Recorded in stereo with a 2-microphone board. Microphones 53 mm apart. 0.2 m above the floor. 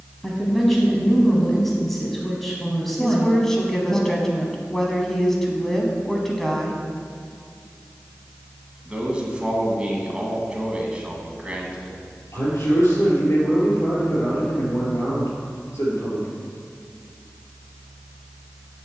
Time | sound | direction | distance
0.2 | a woman speaking | 5° left (ahead or behind) | 1.3 m
3.0 | a woman speaking | 5° left (ahead or behind) | 1.4 m
8.8 | a man speaking | 20° right (ahead or behind) | 1.8 m
12.3 | a man speaking | 65° left (ahead or behind) | 4 m